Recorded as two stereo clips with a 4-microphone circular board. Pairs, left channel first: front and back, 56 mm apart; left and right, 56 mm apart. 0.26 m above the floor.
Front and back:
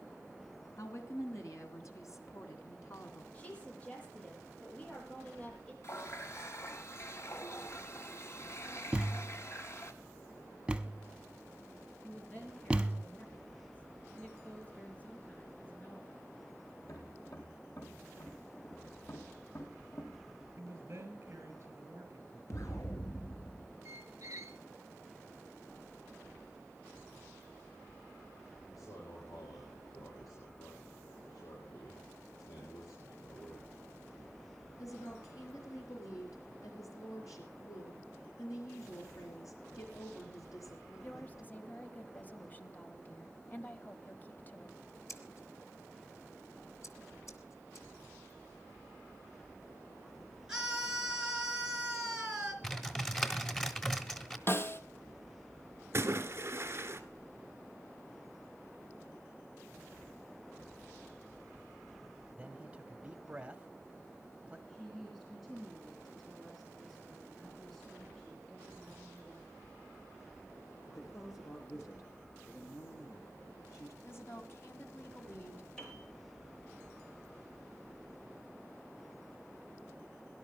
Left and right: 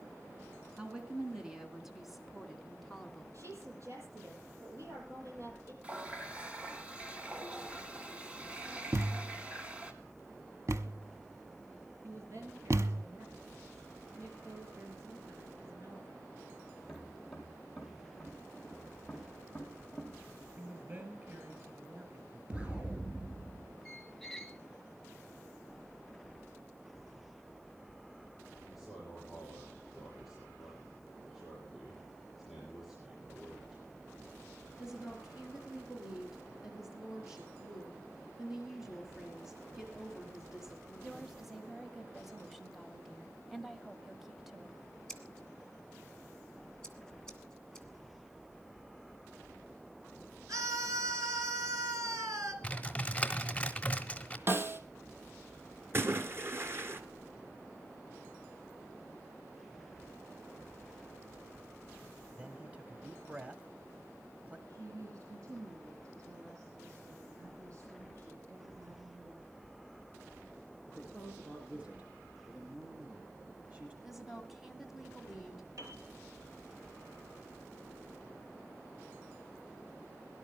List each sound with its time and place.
0.8 s a woman speaking: 20° right, 3 m; by 3.2 s 10° left, 2.5 m
3.3 s a woman speaking: 65° right, 6.5 m
5.8 s a running tap: 25° right, 1.6 m
8.9 s a thud: 110° right, 0.8 m
12.0 s a man speaking: 60° right, 5 m
16.8 s tapping: 5° right, 4 m
20.6 s a man speaking: 135° right, 5 m
22.5 s an explosion: 25° right, 2.5 m
23.9 s a squeak: straight behind, 0.8 m
28.7 s a man speaking: 10° right, 7 m
34.8 s a woman speaking: 10° right, 4 m
41.0 s a woman speaking: 5° right, 1.1 m
45.1 s scissors: 15° left, 2.0 m
50.5 s a scream: 100° right, 3.5 m
52.6 s typing on a keyboard: 70° left, 1.1 m
54.5 s a snare drum: 45° right, 1.2 m
55.9 s a splash: 135° right, 1.3 m
62.4 s a man speaking: 130° right, 1.2 m
64.7 s a woman speaking: 85° right, 3 m
70.9 s a woman speaking: 30° right, 8 m
74.0 s a woman speaking: 10° right, 2.5 m
75.8 s a piano: 75° right, 4 m